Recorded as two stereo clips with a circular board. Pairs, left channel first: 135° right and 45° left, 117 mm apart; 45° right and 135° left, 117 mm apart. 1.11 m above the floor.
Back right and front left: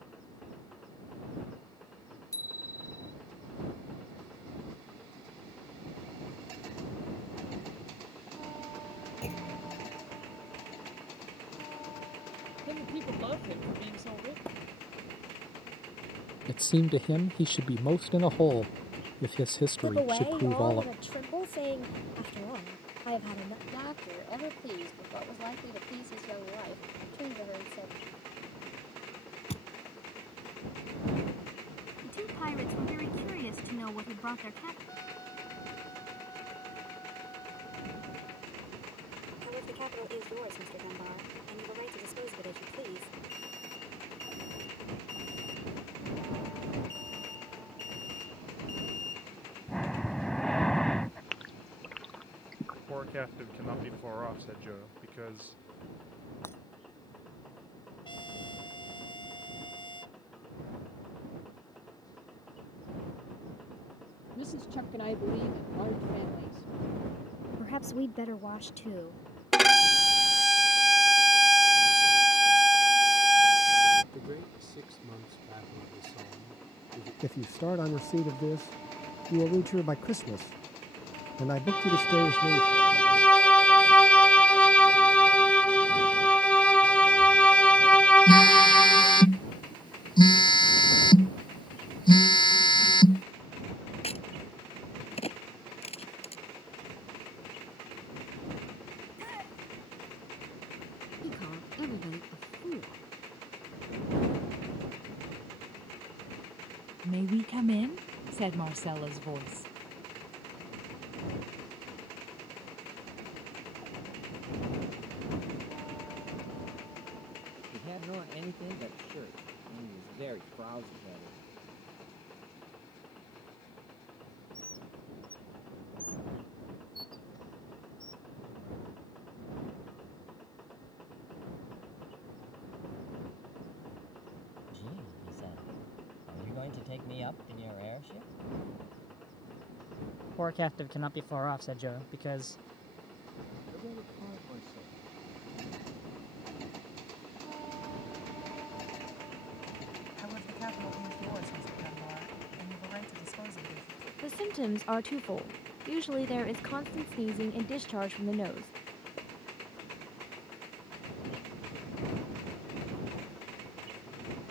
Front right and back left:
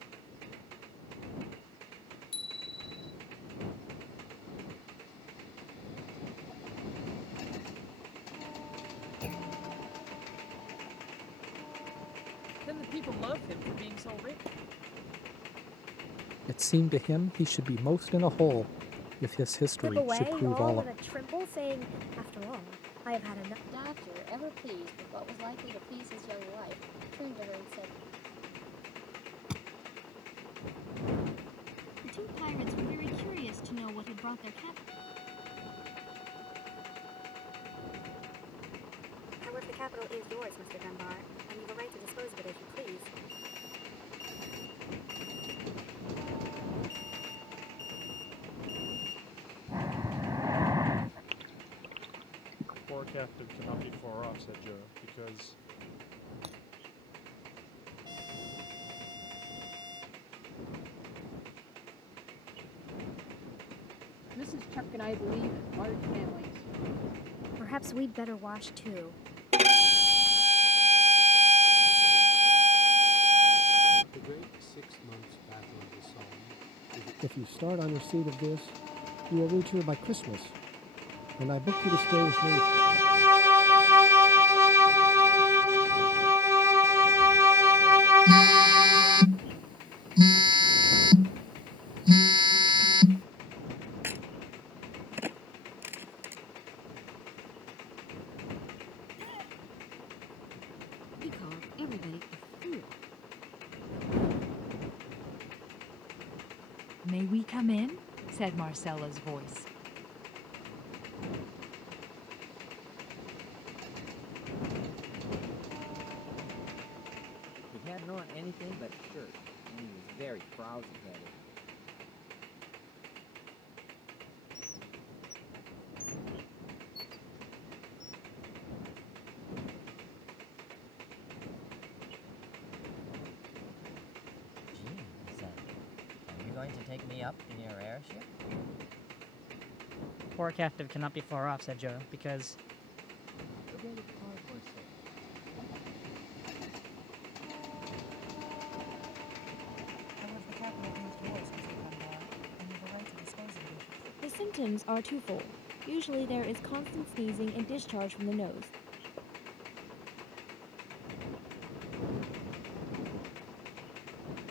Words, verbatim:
Then the people love him for being so rich. It seemed to him he should be most in a hole if his history away, should prove all of it. A tremble, saying, "After all, I have had enough." Doctor, ever pleased with what was likely to please his young wife, turned to her and said, "The two pirates were very curious to know what had brought their captain." However, the capital is yours, Mister Dunbar, and you have a right to dispose of it if you please. Poor captive cannot be far off, said Joe, because Missus Chuck and I believe in large families. Perhaps we'd better wash too. The great six months battle of the Somme. If you start on receipt of this, you will reach here by Christmas. And I booked you to stay with me. He called everybody a fool. May we come in? Said Marcella's voice. He hadn't on anything but a shirt, and he was very frowsy-headed. Going to take me up in your airship? Poor captive cannot be far off, said Joe, because... However, the capital is yours, Mister Dunbar, and you have a right to dispose of it. The symptoms are twofold. Usually there is constant sneezing and discharge from the nose.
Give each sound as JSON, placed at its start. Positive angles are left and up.
{"t": 2.3, "sound": "a bicycle bell", "azimuth_deg": -75}
{"t": 9.2, "sound": "a clunk", "azimuth_deg": -125}
{"t": 12.7, "sound": "a woman speaking", "azimuth_deg": 45}
{"t": 14.4, "sound": "a splash", "azimuth_deg": 150}
{"t": 16.5, "sound": "a man speaking", "azimuth_deg": -105}
{"t": 19.8, "sound": "a woman speaking", "azimuth_deg": -155}
{"t": 23.7, "sound": "a woman speaking", "azimuth_deg": 180}
{"t": 29.5, "sound": "a thud", "azimuth_deg": -145}
{"t": 32.0, "sound": "a woman speaking", "azimuth_deg": -65}
{"t": 34.9, "sound": "a trumpet", "azimuth_deg": -75}
{"t": 39.4, "sound": "a woman speaking", "azimuth_deg": 60}
{"t": 43.3, "sound": "an alarm", "azimuth_deg": 85}
{"t": 49.7, "sound": "breathing", "azimuth_deg": 145}
{"t": 51.3, "sound": "a gasp", "azimuth_deg": 140}
{"t": 52.9, "sound": "a man speaking", "azimuth_deg": -30}
{"t": 56.4, "sound": "breaking glass", "azimuth_deg": 155}
{"t": 58.0, "sound": "a trumpet", "azimuth_deg": -175}
{"t": 64.3, "sound": "a woman speaking", "azimuth_deg": -145}
{"t": 67.6, "sound": "a woman speaking", "azimuth_deg": -130}
{"t": 69.5, "sound": "a violin", "azimuth_deg": 135}
{"t": 74.1, "sound": "a man speaking", "azimuth_deg": 0}
{"t": 77.2, "sound": "a man speaking", "azimuth_deg": 165}
{"t": 81.7, "sound": "a violin", "azimuth_deg": 160}
{"t": 88.3, "sound": "a phone buzzing", "azimuth_deg": 180}
{"t": 94.0, "sound": "a crack", "azimuth_deg": -155}
{"t": 99.0, "sound": "a shout", "azimuth_deg": 115}
{"t": 101.2, "sound": "a woman speaking", "azimuth_deg": -85}
{"t": 107.0, "sound": "a woman speaking", "azimuth_deg": 50}
{"t": 117.7, "sound": "a man speaking", "azimuth_deg": 30}
{"t": 124.5, "sound": "a bird", "azimuth_deg": 180}
{"t": 134.7, "sound": "a man speaking", "azimuth_deg": -135}
{"t": 140.4, "sound": "a man speaking", "azimuth_deg": -145}
{"t": 143.7, "sound": "a man speaking", "azimuth_deg": 80}
{"t": 150.2, "sound": "a woman speaking", "azimuth_deg": 160}
{"t": 154.2, "sound": "a woman speaking", "azimuth_deg": -55}
{"t": 159.2, "sound": "a pop", "azimuth_deg": -105}